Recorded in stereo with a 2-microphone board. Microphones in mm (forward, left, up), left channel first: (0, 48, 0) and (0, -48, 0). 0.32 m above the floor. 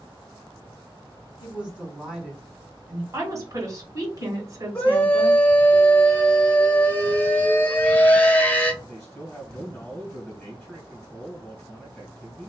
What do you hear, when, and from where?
1.4 s a woman speaking: 10° right (ahead or behind), 1.8 m
3.1 s a woman speaking: 35° right (ahead or behind), 2 m
4.8 s a scream: 15° left (ahead or behind), 1.0 m
8.8 s a man speaking: 10° left (ahead or behind), 2.5 m